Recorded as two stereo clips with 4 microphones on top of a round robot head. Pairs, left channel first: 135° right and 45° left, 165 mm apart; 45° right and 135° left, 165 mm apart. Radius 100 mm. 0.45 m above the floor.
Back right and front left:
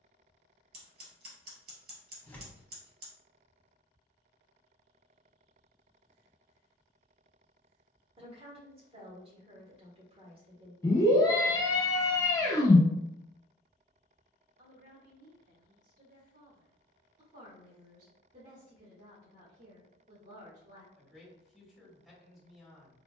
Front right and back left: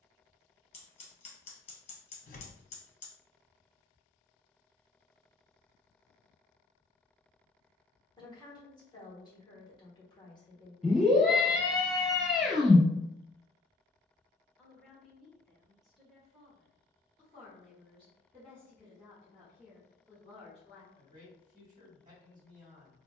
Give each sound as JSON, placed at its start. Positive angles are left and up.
{"t": 0.7, "sound": "scissors", "azimuth_deg": 5, "distance_m": 1.8}
{"t": 2.2, "sound": "tearing paper", "azimuth_deg": -55, "distance_m": 1.2}
{"t": 8.2, "sound": "a woman speaking", "azimuth_deg": 10, "distance_m": 1.6}
{"t": 10.8, "sound": "a scream", "azimuth_deg": -135, "distance_m": 0.9}
{"t": 14.6, "sound": "a woman speaking", "azimuth_deg": 45, "distance_m": 1.7}
{"t": 17.2, "sound": "a woman speaking", "azimuth_deg": 35, "distance_m": 2.0}
{"t": 20.9, "sound": "a man speaking", "azimuth_deg": 145, "distance_m": 1.4}